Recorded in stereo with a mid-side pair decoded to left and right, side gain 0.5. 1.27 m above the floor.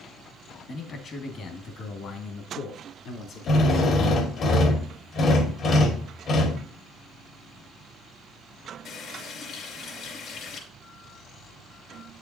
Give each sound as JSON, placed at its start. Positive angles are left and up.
{"t": 0.7, "sound": "a man speaking", "azimuth_deg": 50, "distance_m": 2.5}
{"t": 3.5, "sound": "a drill", "azimuth_deg": 60, "distance_m": 2.0}
{"t": 8.8, "sound": "a running tap", "azimuth_deg": 60, "distance_m": 4.0}